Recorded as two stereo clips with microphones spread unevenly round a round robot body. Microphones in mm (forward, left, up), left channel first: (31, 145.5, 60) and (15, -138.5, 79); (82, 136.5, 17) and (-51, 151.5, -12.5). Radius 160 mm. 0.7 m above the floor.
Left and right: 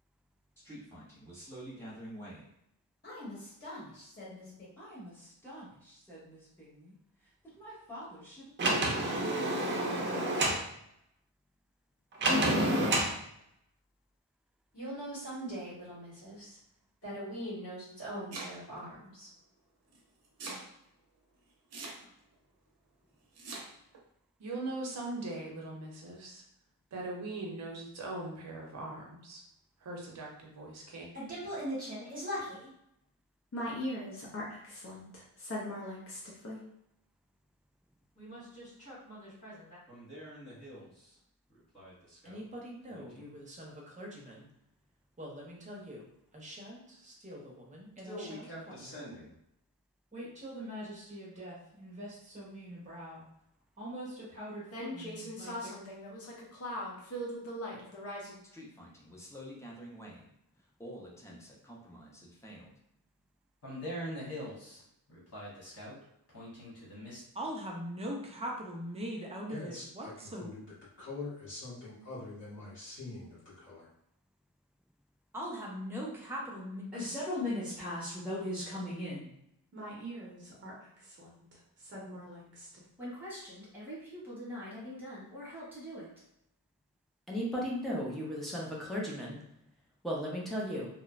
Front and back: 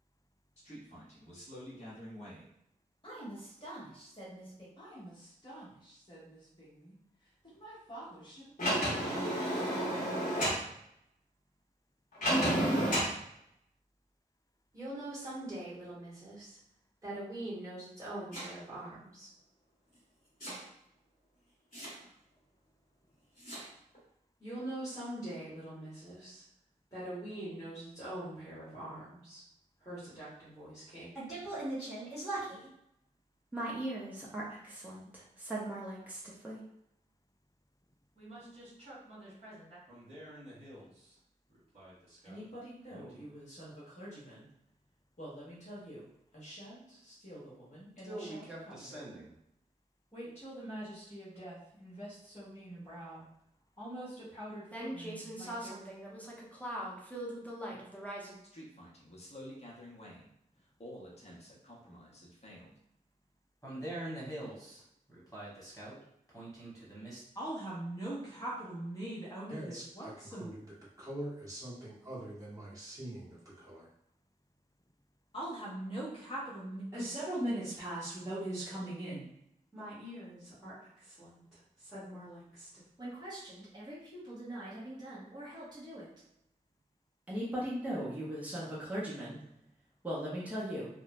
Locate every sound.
0.6 s a man speaking: 15° left, 1.4 m
3.0 s a woman speaking: 45° left, 1.1 m
4.8 s a woman speaking: 20° left, 1.1 m
8.6 s a sliding door: 45° right, 0.5 m
14.7 s a woman speaking: 110° left, 1.7 m
18.3 s chopping: 60° right, 0.6 m
24.4 s a woman speaking: 85° right, 0.8 m
31.1 s a woman speaking: 125° right, 1.2 m
33.5 s a woman speaking: 105° left, 0.7 m
38.1 s a woman speaking: 145° left, 2.0 m
39.9 s a man speaking: 160° left, 1.6 m
42.2 s a woman speaking: 35° right, 0.8 m
48.0 s a man speaking: 100° left, 1.0 m
50.1 s a woman speaking: 85° right, 1.1 m
54.7 s a woman speaking: 80° left, 0.8 m
58.4 s a man speaking: 15° left, 0.7 m
63.6 s a man speaking: 70° left, 1.2 m
67.3 s a woman speaking: 55° right, 0.5 m
69.5 s a man speaking: 120° left, 1.8 m
75.3 s a woman speaking: 15° right, 0.7 m
76.9 s a woman speaking: 175° left, 0.9 m
79.7 s a woman speaking: 115° right, 0.8 m
83.0 s a woman speaking: 175° right, 1.2 m
87.3 s a woman speaking: 165° left, 0.5 m